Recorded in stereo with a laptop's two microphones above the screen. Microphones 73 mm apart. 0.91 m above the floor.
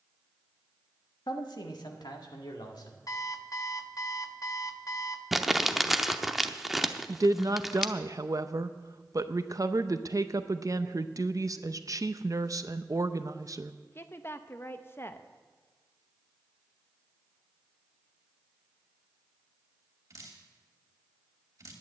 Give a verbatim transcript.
Come and see me sometimes when you're lonesome. Did not die, however, but recovered to take up again her duties as chief nurse and organizer. Give me back the right set.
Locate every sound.
1.3 s a man speaking: 70° left (ahead or behind), 1.4 m; by 3.0 s 65° left (ahead or behind), 2.5 m
3.1 s an alarm clock: 50° left (ahead or behind), 0.7 m
5.3 s crumpling: centre (ahead or behind), 0.7 m
7.1 s a woman speaking: 50° right (ahead or behind), 0.6 m
13.9 s a woman speaking: 30° left (ahead or behind), 0.6 m
20.1 s dripping: 45° right (ahead or behind), 2.5 m